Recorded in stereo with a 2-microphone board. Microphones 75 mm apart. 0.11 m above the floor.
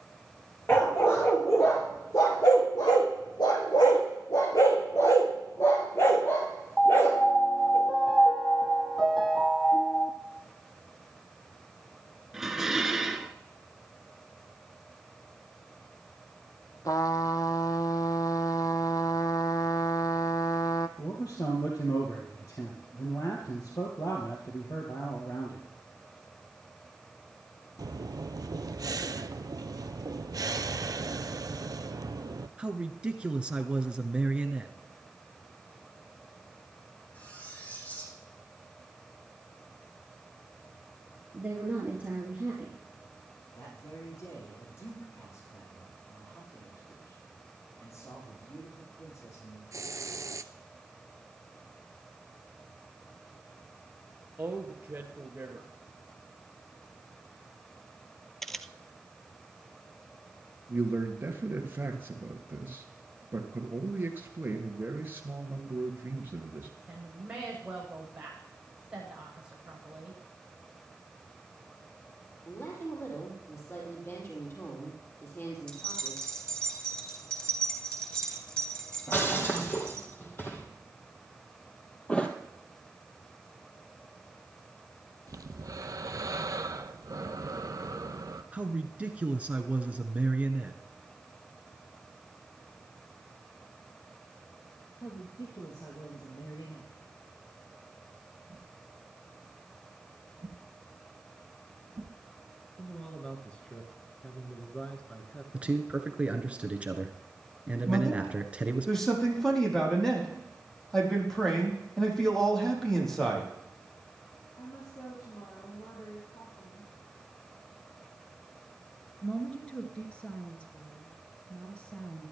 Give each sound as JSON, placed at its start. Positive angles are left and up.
{"t": 0.7, "sound": "a dog barking", "side_deg": 40, "distance_m": 4.5}
{"t": 6.8, "sound": "a piano", "side_deg": 0, "distance_m": 1.3}
{"t": 12.3, "sound": "dishes clattering", "side_deg": -5, "distance_m": 0.9}
{"t": 16.9, "sound": "a trumpet", "side_deg": 60, "distance_m": 0.7}
{"t": 21.0, "sound": "a man speaking", "side_deg": 60, "distance_m": 2.5}
{"t": 27.8, "sound": "breathing", "side_deg": -70, "distance_m": 0.7}
{"t": 32.6, "sound": "a man speaking", "side_deg": -15, "distance_m": 1.2}
{"t": 37.1, "sound": "cutlery clinking", "side_deg": 20, "distance_m": 4.0}
{"t": 41.3, "sound": "a woman speaking", "side_deg": -20, "distance_m": 3.0}
{"t": 43.5, "sound": "a man speaking", "side_deg": 45, "distance_m": 5.5}
{"t": 49.7, "sound": "a hiss", "side_deg": -55, "distance_m": 0.8}
{"t": 54.4, "sound": "a man speaking", "side_deg": -30, "distance_m": 2.5}
{"t": 58.4, "sound": "a camera shutter", "side_deg": 5, "distance_m": 0.6}
{"t": 60.7, "sound": "a man speaking", "side_deg": -30, "distance_m": 2.0}
{"t": 66.9, "sound": "a woman speaking", "side_deg": -15, "distance_m": 7.5}
{"t": 72.5, "sound": "a woman speaking", "side_deg": 35, "distance_m": 4.5}
{"t": 75.7, "sound": "keys jangling", "side_deg": 15, "distance_m": 3.5}
{"t": 79.1, "sound": "breaking glass", "side_deg": 35, "distance_m": 2.5}
{"t": 82.1, "sound": "a thud", "side_deg": 20, "distance_m": 1.8}
{"t": 85.3, "sound": "breathing", "side_deg": -60, "distance_m": 1.0}
{"t": 88.5, "sound": "a man speaking", "side_deg": -20, "distance_m": 1.2}
{"t": 95.0, "sound": "a man speaking", "side_deg": 65, "distance_m": 3.0}
{"t": 98.5, "sound": "a whoosh", "side_deg": -10, "distance_m": 7.5}
{"t": 102.8, "sound": "a man speaking", "side_deg": 15, "distance_m": 1.6}
{"t": 105.5, "sound": "a man speaking", "side_deg": -20, "distance_m": 1.4}
{"t": 107.9, "sound": "a man speaking", "side_deg": 5, "distance_m": 4.0}
{"t": 114.6, "sound": "a woman speaking", "side_deg": 65, "distance_m": 5.5}
{"t": 119.2, "sound": "a woman speaking", "side_deg": 20, "distance_m": 1.9}